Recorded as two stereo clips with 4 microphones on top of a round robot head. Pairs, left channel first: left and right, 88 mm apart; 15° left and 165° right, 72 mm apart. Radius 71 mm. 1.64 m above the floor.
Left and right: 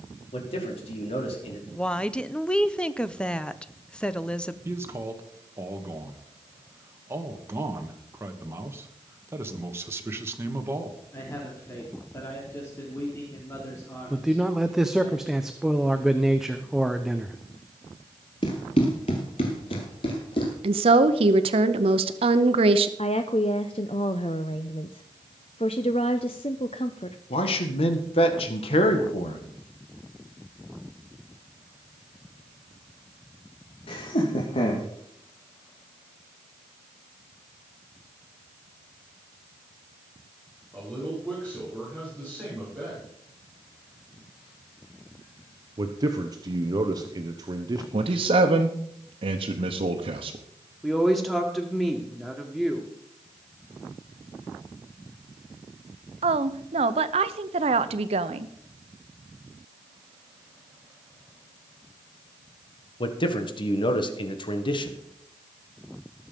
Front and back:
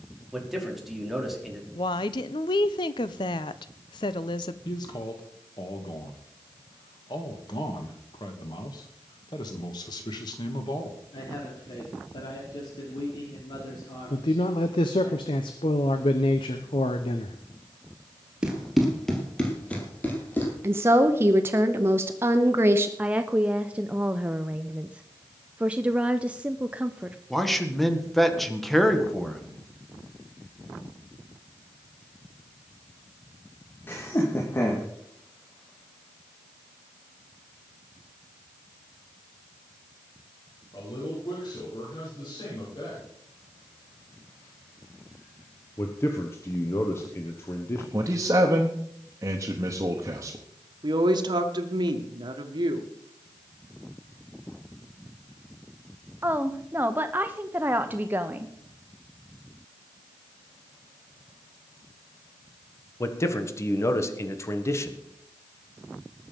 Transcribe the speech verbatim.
What difference do you notice in it? Why didn't we think of that? Said Elizabeth. He is called All Gone. All Gone, cried the mouse. That is the most suspicious name of all. I haven't, Faith, but I have just been weeping in Mother's arms. But do not let this circumstance spoil our good nature or our dinner. And so he returned most ungracious. I acquiesced in all her arrangements, for she derived a simple comfort. Why should men fetch and carry for it? A little quicksilver has the same effect. What difference do you notice in its rendition? Twenty-seven, answered Miss Oldcastle. We always talked of me, not of you. Oh, no, but I think that I ought to be going. What difference do you notice in its rendition?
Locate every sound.
0.3 s a man speaking: 105° left, 3.5 m
1.8 s a woman speaking: 15° left, 0.6 m
4.7 s a man speaking: 30° right, 1.7 m
11.1 s a man speaking: 30° left, 3.5 m
14.1 s a man speaking: 5° right, 0.8 m
18.4 s running footsteps: 125° left, 2.0 m; by 20.5 s 75° left, 3.5 m
20.6 s a woman speaking: 105° right, 0.8 m
23.0 s a woman speaking: 125° left, 0.6 m
27.3 s a man speaking: 100° left, 1.9 m
33.9 s laughter: 75° left, 1.9 m
40.7 s a man speaking: 5° right, 6.5 m
45.8 s a man speaking: 45° right, 1.0 m
47.9 s a man speaking: 110° right, 1.0 m
50.8 s a woman speaking: straight behind, 1.8 m
56.2 s a woman speaking: 95° right, 0.8 m
63.0 s a man speaking: 65° left, 1.6 m